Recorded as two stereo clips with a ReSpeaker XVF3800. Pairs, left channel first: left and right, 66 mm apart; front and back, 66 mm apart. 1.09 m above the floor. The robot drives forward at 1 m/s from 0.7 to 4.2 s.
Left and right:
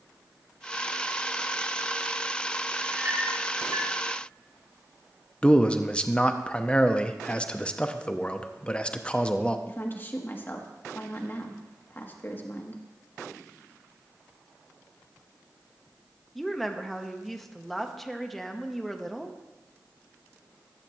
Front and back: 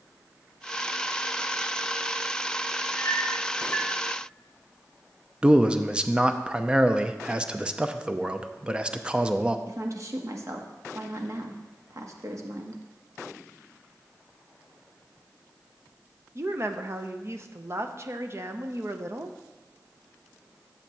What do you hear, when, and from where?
2.8 s a clink: 30° right, 1.6 m; by 3.9 s 70° right, 0.9 m
5.4 s a man speaking: 135° left, 0.5 m
9.7 s a woman speaking: 145° left, 1.3 m
16.4 s a woman speaking: 175° left, 0.8 m